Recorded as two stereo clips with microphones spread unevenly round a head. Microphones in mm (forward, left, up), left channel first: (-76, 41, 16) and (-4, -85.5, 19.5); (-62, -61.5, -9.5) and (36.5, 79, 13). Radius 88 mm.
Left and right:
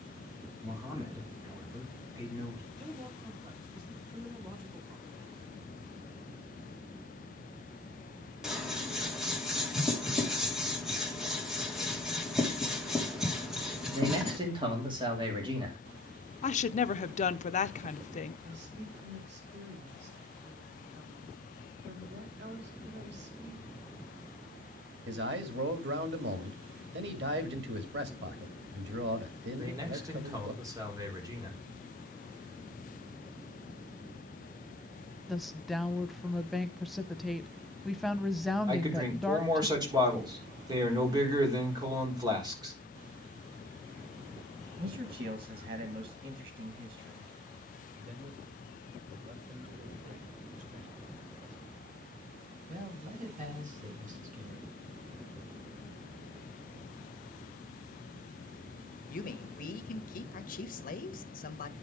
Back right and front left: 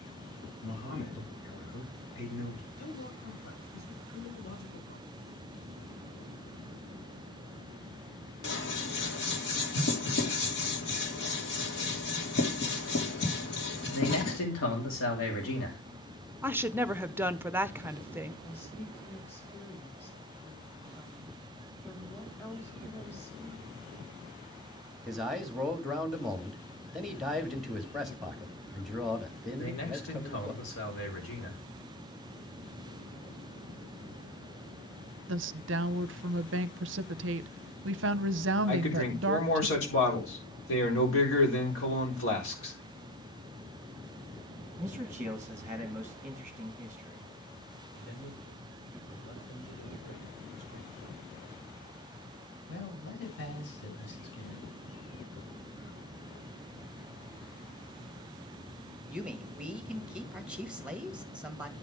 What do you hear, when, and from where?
0.6 s a man speaking: 130° right, 5.5 m
2.8 s a man speaking: 120° right, 6 m
8.4 s scissors: 145° right, 2.5 m
13.9 s a man speaking: 120° right, 2.5 m
16.4 s a woman speaking: 135° left, 0.7 m
18.4 s a woman speaking: 45° right, 2.5 m
25.1 s a man speaking: 35° right, 1.7 m
29.5 s a man speaking: 125° right, 4 m
35.3 s a woman speaking: 30° left, 0.6 m
38.7 s a man speaking: 120° right, 4.5 m
44.8 s a man speaking: 25° right, 1.5 m
48.0 s a man speaking: 95° right, 4.5 m
52.7 s a man speaking: 95° right, 5.5 m
59.1 s a man speaking: 140° left, 1.5 m